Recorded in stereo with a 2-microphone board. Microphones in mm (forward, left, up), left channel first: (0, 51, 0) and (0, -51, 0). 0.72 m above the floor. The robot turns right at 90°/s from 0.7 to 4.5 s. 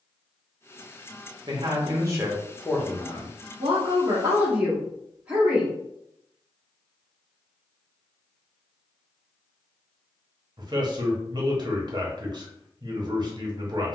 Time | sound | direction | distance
1.5 | a man speaking | 100° right | 0.9 m
3.6 | a woman speaking | 95° right | 1.1 m
10.6 | a man speaking | 45° right (ahead or behind) | 0.8 m